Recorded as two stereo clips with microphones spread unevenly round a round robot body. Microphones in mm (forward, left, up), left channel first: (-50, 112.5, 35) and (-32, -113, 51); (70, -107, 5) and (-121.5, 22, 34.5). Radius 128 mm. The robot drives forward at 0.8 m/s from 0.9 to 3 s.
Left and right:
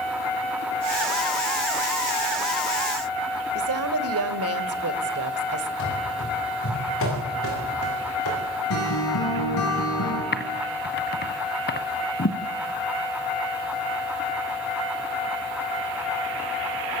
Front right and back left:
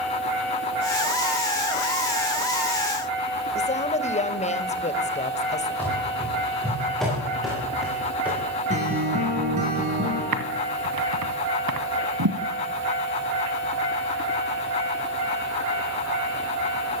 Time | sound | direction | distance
3.5 | a woman speaking | 90° right | 1.9 m
5.8 | running footsteps | 50° left | 9.5 m
8.7 | a guitar | 80° left | 6 m
10.3 | typing on a keyboard | 140° left | 1.4 m
12.2 | a thud | 145° left | 1.7 m